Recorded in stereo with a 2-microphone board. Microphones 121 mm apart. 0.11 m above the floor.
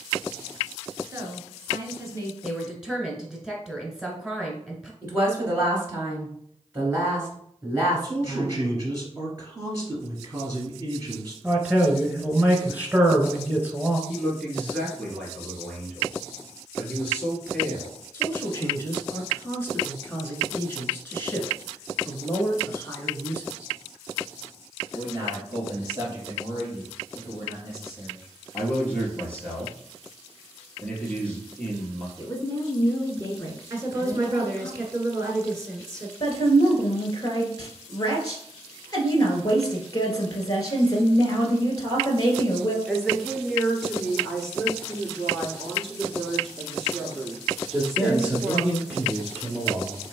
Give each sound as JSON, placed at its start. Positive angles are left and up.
{"t": 1.1, "sound": "a woman speaking", "side_deg": -25, "distance_m": 1.2}
{"t": 2.4, "sound": "a woman speaking", "side_deg": -5, "distance_m": 1.2}
{"t": 5.0, "sound": "a woman speaking", "side_deg": -20, "distance_m": 1.7}
{"t": 8.0, "sound": "a man speaking", "side_deg": -30, "distance_m": 2.0}
{"t": 11.4, "sound": "a man speaking", "side_deg": -15, "distance_m": 1.1}
{"t": 14.1, "sound": "a man speaking", "side_deg": 10, "distance_m": 2.0}
{"t": 18.1, "sound": "a man speaking", "side_deg": 20, "distance_m": 1.2}
{"t": 24.9, "sound": "a man speaking", "side_deg": -30, "distance_m": 2.5}
{"t": 28.5, "sound": "a man speaking", "side_deg": 10, "distance_m": 2.0}
{"t": 32.2, "sound": "a woman speaking", "side_deg": 20, "distance_m": 1.5}
{"t": 33.7, "sound": "a woman speaking", "side_deg": -25, "distance_m": 1.2}
{"t": 36.2, "sound": "a woman speaking", "side_deg": 35, "distance_m": 1.5}
{"t": 42.9, "sound": "a woman speaking", "side_deg": 5, "distance_m": 1.5}
{"t": 47.7, "sound": "a man speaking", "side_deg": -10, "distance_m": 1.3}